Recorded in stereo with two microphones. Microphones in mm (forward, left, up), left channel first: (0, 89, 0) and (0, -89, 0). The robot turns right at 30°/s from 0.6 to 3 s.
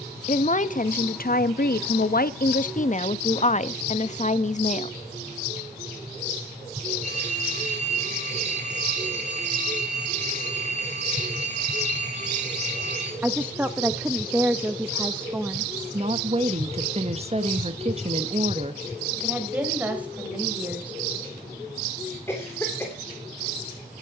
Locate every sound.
0.3 s a woman speaking: 55° left, 0.7 m; by 5.0 s 130° left, 0.7 m
7.0 s a phone ringing: 40° right (ahead or behind), 4 m
13.2 s a woman speaking: 10° right (ahead or behind), 0.6 m
15.9 s a woman speaking: 35° right (ahead or behind), 1.0 m
19.2 s a woman speaking: 10° right (ahead or behind), 3.5 m
22.3 s a cough: 15° left (ahead or behind), 2 m